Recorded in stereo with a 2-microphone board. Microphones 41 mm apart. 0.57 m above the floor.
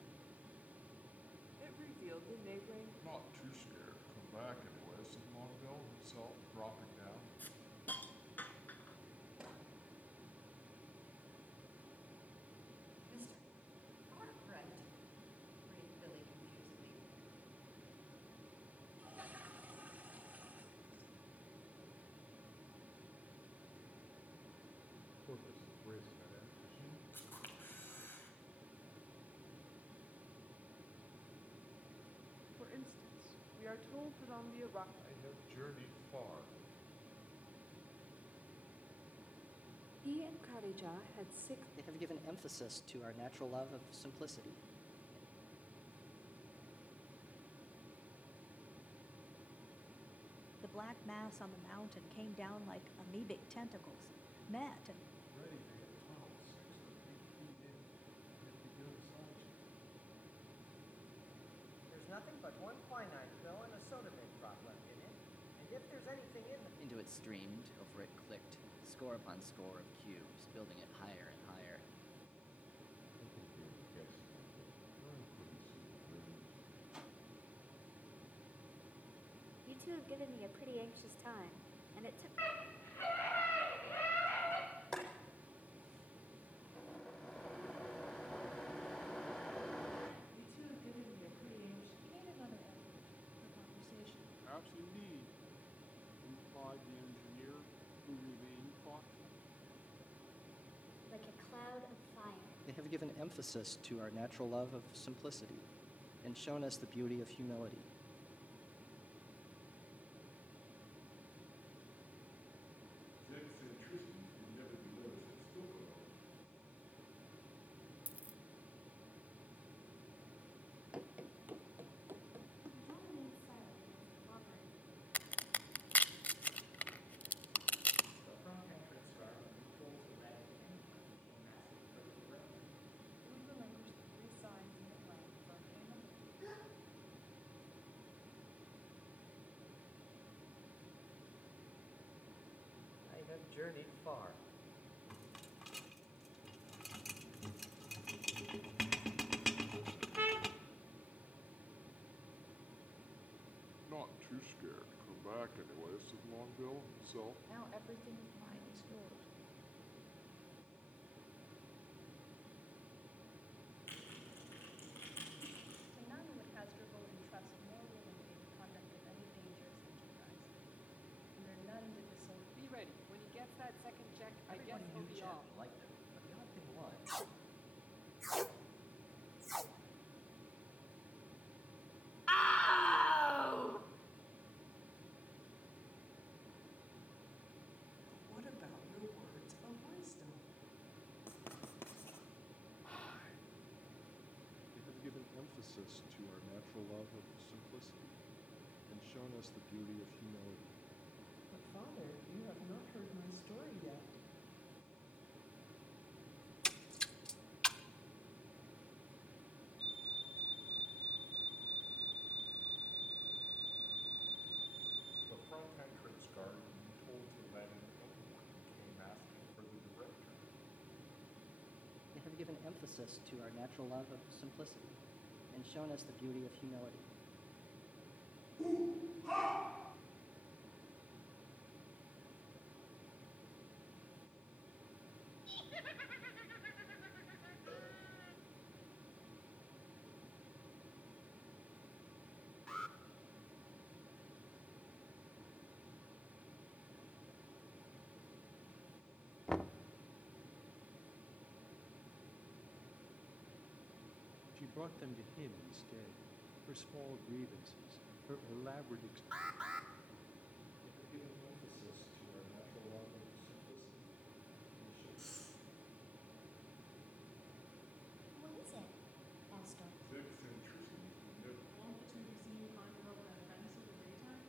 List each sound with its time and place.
1.6 s a woman speaking: 60° right (ahead or behind), 1.7 m
3.0 s a man speaking: 10° left (ahead or behind), 3 m
7.4 s a hiss: 45° left (ahead or behind), 1.7 m
9.4 s a microwave: 20° right (ahead or behind), 8 m
13.1 s a woman speaking: 40° right (ahead or behind), 4 m
19.0 s a toilet flushing: 40° right (ahead or behind), 1.5 m
25.3 s a man speaking: 40° left (ahead or behind), 1.9 m
27.1 s a camera shutter: 60° left (ahead or behind), 3.5 m
32.6 s a woman speaking: 35° right (ahead or behind), 1.0 m
35.0 s a man speaking: 10° left (ahead or behind), 2.5 m
40.0 s a woman speaking: 50° right (ahead or behind), 1.2 m
41.8 s a man speaking: 5° right (ahead or behind), 0.9 m
50.6 s a woman speaking: 15° left (ahead or behind), 0.9 m
55.1 s a man speaking: 50° left (ahead or behind), 4.5 m
61.9 s a man speaking: 70° left (ahead or behind), 2.5 m
66.8 s a man speaking: 20° left (ahead or behind), 0.8 m
73.2 s a man speaking: 50° left (ahead or behind), 2.5 m
76.9 s a whoosh: 20° right (ahead or behind), 1.2 m
79.7 s a woman speaking: 60° right (ahead or behind), 1.3 m
82.4 s a scream: 85° left, 7.5 m
84.9 s boiling: 25° left (ahead or behind), 7.5 m
90.3 s a woman speaking: 75° left (ahead or behind), 8.5 m
92.0 s a woman speaking: 15° left (ahead or behind), 3 m
94.3 s a man speaking: 20° left (ahead or behind), 0.9 m
101.1 s a woman speaking: 25° left (ahead or behind), 3 m
102.7 s a man speaking: 5° left (ahead or behind), 0.7 m
113.2 s a man speaking: 60° left (ahead or behind), 9.5 m
118.1 s a dropped coin: 45° right (ahead or behind), 0.7 m
120.9 s running footsteps: 25° right (ahead or behind), 0.5 m; by 123.0 s 65° right (ahead or behind), 1.6 m
122.7 s a woman speaking: 55° left (ahead or behind), 5 m
125.1 s a crack: 40° left (ahead or behind), 0.7 m
128.2 s a man speaking: 65° left (ahead or behind), 9.5 m
133.2 s a woman speaking: 40° right (ahead or behind), 3 m
136.4 s a gasp: 30° left (ahead or behind), 8.5 m
143.1 s a man speaking: 65° left (ahead or behind), 1.8 m
145.1 s a rattle: centre (ahead or behind), 1.1 m
150.2 s a trumpet: 60° right (ahead or behind), 0.6 m
153.9 s a man speaking: 45° right (ahead or behind), 0.9 m
157.5 s a woman speaking: centre (ahead or behind), 2 m
163.9 s typing on a keyboard: 80° left, 8 m
165.9 s a woman speaking: 20° right (ahead or behind), 2.5 m
172.6 s a man speaking: 35° right (ahead or behind), 1.6 m
174.5 s a man speaking: 20° right (ahead or behind), 3 m
177.1 s tape being pulled: centre (ahead or behind), 0.8 m
182.3 s a scream: 30° left (ahead or behind), 2 m
188.1 s a woman speaking: 15° left (ahead or behind), 4 m
191.3 s writing: 70° left (ahead or behind), 2.5 m
192.8 s whispering: 30° left (ahead or behind), 1.2 m
194.7 s a man speaking: 10° left (ahead or behind), 0.9 m
201.5 s a woman speaking: 70° left (ahead or behind), 3.5 m
206.4 s a splash: 20° left (ahead or behind), 0.6 m
209.8 s a fire alarm: 5° left (ahead or behind), 9.5 m
215.3 s a man speaking: 70° left (ahead or behind), 3.5 m
222.1 s a man speaking: 35° right (ahead or behind), 1.2 m
228.6 s a shout: 10° left (ahead or behind), 1.4 m
235.5 s laughter: 30° left (ahead or behind), 0.9 m
237.7 s a cowbell: 65° left (ahead or behind), 7.5 m
242.7 s an alarm: 20° left (ahead or behind), 1.2 m
249.5 s knocking: 15° left (ahead or behind), 0.5 m
254.6 s a man speaking: 25° right (ahead or behind), 0.8 m
259.3 s an alarm: 25° right (ahead or behind), 2 m
260.8 s a man speaking: 45° left (ahead or behind), 8 m
265.2 s breathing: 5° left (ahead or behind), 3.5 m
268.3 s a woman speaking: 10° right (ahead or behind), 3.5 m
270.0 s a man speaking: 75° left (ahead or behind), 7 m
271.7 s a woman speaking: 5° left (ahead or behind), 4 m